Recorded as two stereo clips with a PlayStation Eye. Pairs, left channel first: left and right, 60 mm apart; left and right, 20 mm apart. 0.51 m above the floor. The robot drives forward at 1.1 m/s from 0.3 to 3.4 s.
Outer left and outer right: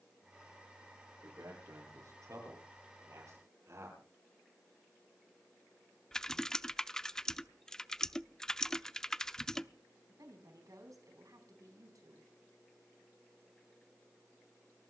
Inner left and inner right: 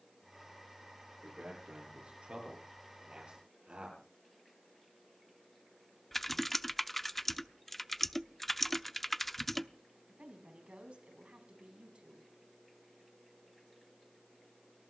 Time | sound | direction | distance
1.2 | a man speaking | 65° right (ahead or behind) | 9.5 m
6.1 | typing on a keyboard | 10° left (ahead or behind) | 0.5 m
10.1 | a woman speaking | 75° right (ahead or behind) | 4 m